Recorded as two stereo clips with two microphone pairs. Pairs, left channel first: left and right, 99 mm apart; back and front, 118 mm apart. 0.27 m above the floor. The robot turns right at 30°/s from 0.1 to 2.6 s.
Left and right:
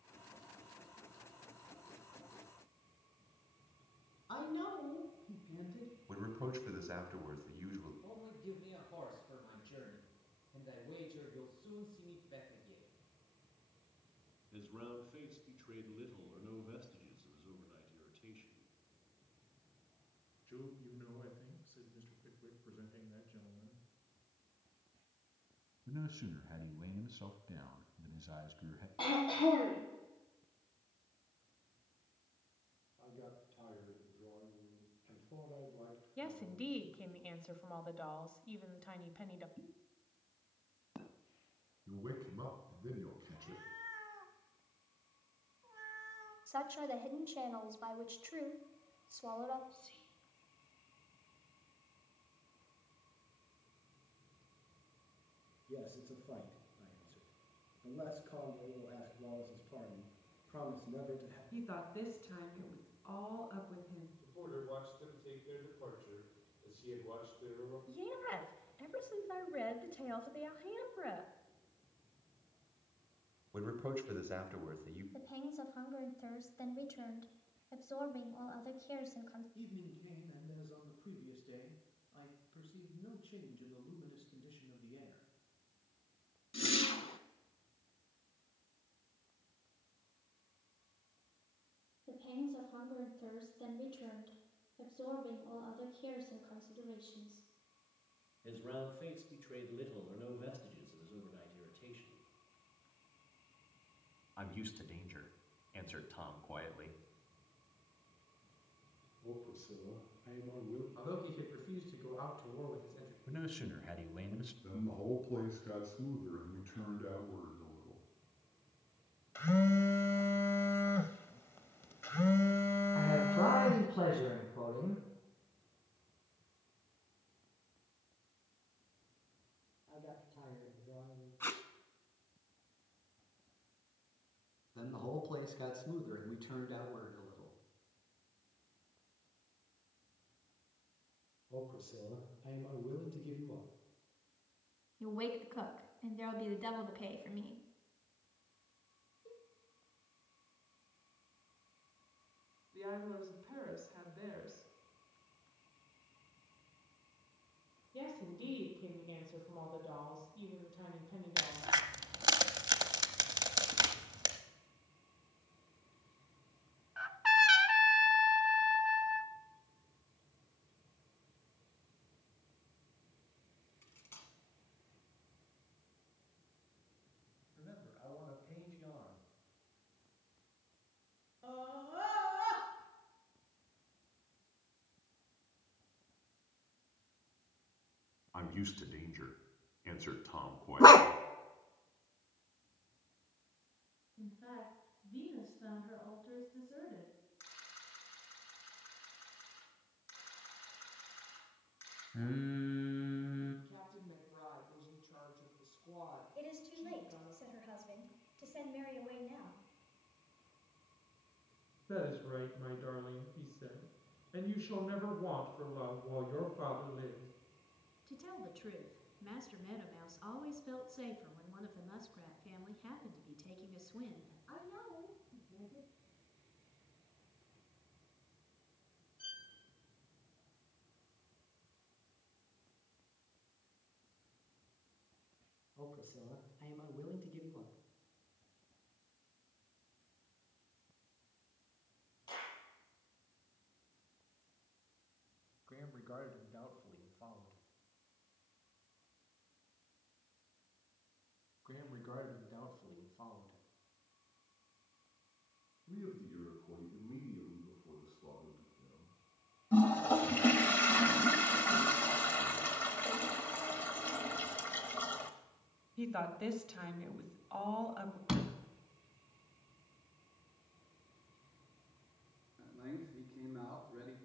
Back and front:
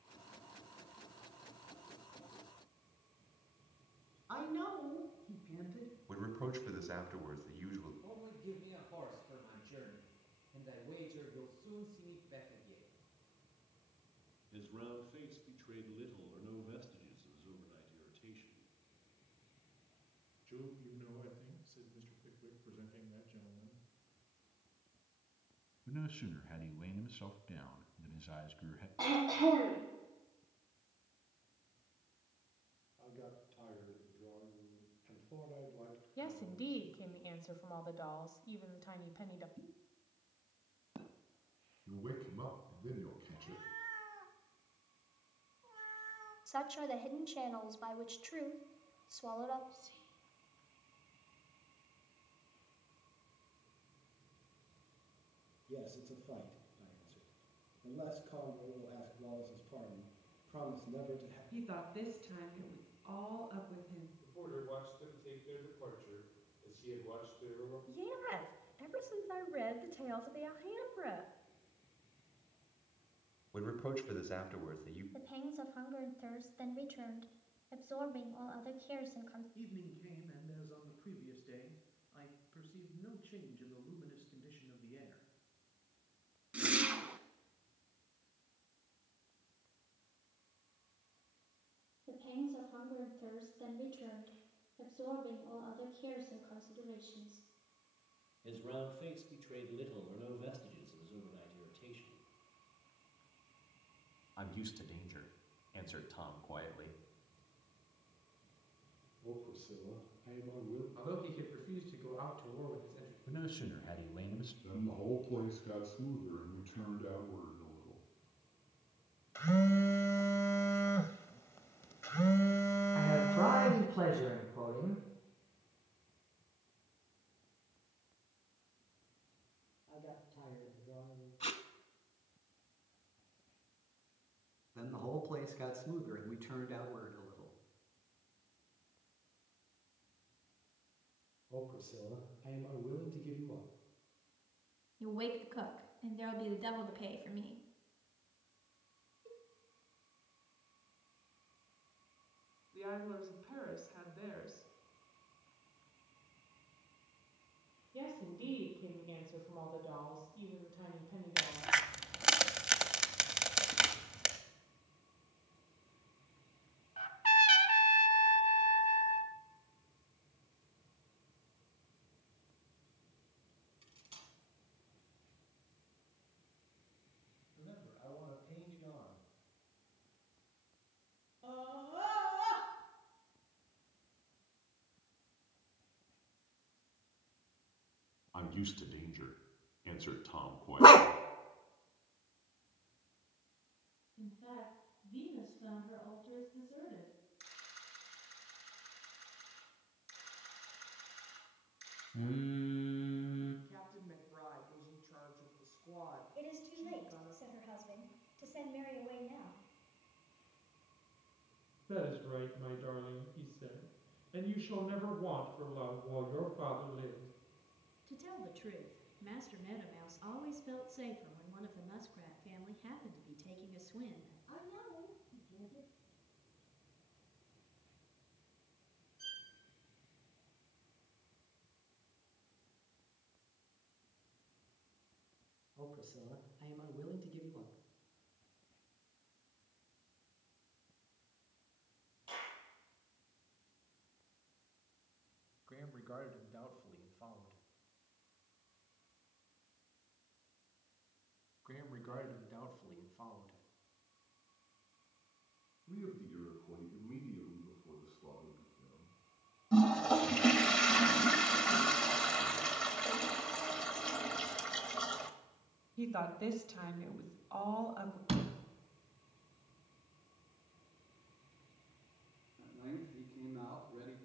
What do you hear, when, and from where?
4.3 s a woman speaking: 70° left, 3 m
6.1 s a man speaking: 45° right, 2 m
8.0 s a man speaking: 50° left, 5.5 m
14.5 s a man speaking: 15° right, 3 m
20.5 s a man speaking: 20° left, 3.5 m
25.9 s a man speaking: 105° right, 1.2 m
29.0 s throat clearing: 55° left, 6 m
33.0 s a man speaking: 85° left, 5 m
36.2 s a woman speaking: 155° left, 1.0 m
39.6 s a pop: 5° right, 1.3 m
41.9 s a man speaking: 40° right, 3.5 m
43.4 s a cat meowing: 45° right, 1.1 m
46.5 s a woman speaking: 80° right, 1.1 m
49.7 s whispering: 15° left, 1.4 m
55.7 s a man speaking: 20° left, 4 m
61.5 s a woman speaking: 25° left, 3.5 m
64.2 s a man speaking: 90° left, 8 m
67.9 s a woman speaking: 40° left, 1.2 m
73.5 s a man speaking: 115° right, 1.3 m
75.1 s a woman speaking: 55° left, 1.4 m
79.5 s a man speaking: 100° left, 3 m
86.5 s a whoosh: 75° left, 0.6 m
92.1 s a woman speaking: 45° left, 6 m
98.4 s a man speaking: 20° left, 4.5 m
104.4 s a man speaking: 150° left, 1.2 m
109.2 s a man speaking: 25° left, 5 m
111.0 s a man speaking: 40° left, 3.5 m
113.3 s a man speaking: 175° left, 1.5 m
114.6 s a man speaking: 150° left, 5.5 m
119.3 s a phone buzzing: 125° left, 0.6 m
123.0 s a man speaking: 60° left, 2.5 m
129.9 s a man speaking: 125° left, 6 m
131.4 s tape being pulled: 155° left, 0.7 m
134.8 s a man speaking: 65° left, 2.5 m
141.5 s a man speaking: 70° left, 5.5 m
145.0 s a woman speaking: 15° left, 2 m
149.2 s a cowbell: 40° left, 6.5 m
152.7 s a woman speaking: 35° right, 2 m
157.9 s a woman speaking: 45° left, 5.5 m
161.4 s a crack: 80° right, 0.7 m
167.0 s a trumpet: 175° right, 0.7 m
173.8 s cutlery clinking: 25° left, 1.5 m
177.6 s a man speaking: 145° left, 5 m
181.4 s a scream: 25° right, 4 m
188.3 s a man speaking: 140° left, 1.7 m
190.8 s a dog barking: 135° left, 0.6 m
194.2 s a woman speaking: 150° left, 3.5 m
197.4 s a camera shutter: 20° left, 7 m
202.1 s singing: 160° left, 2.5 m
203.7 s a woman speaking: 70° left, 4 m
206.3 s a woman speaking: 5° right, 4.5 m
211.9 s a woman speaking: 30° left, 3 m
218.1 s a woman speaking: straight ahead, 2.5 m
224.5 s a woman speaking: 160° left, 3 m
229.2 s a violin: 120° left, 6.5 m
235.8 s a man speaking: 20° left, 2.5 m
242.3 s a clap: 40° left, 6 m
245.7 s a man speaking: 70° left, 1.3 m
251.7 s a man speaking: 90° left, 2 m
255.9 s a man speaking: 95° left, 3 m
259.7 s a toilet flushing: 100° left, 1.0 m
266.0 s a woman speaking: 15° right, 1.6 m
268.3 s a door slam: 10° right, 1.7 m
272.6 s a man speaking: 5° right, 4.5 m